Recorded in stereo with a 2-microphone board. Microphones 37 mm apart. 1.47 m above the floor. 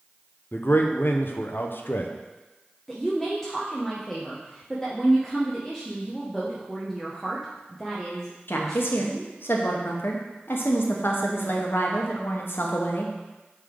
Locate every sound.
0.5 s a man speaking: 60° left (ahead or behind), 0.7 m
2.9 s a woman speaking: 10° left (ahead or behind), 0.8 m
8.5 s a woman speaking: 70° left (ahead or behind), 1.0 m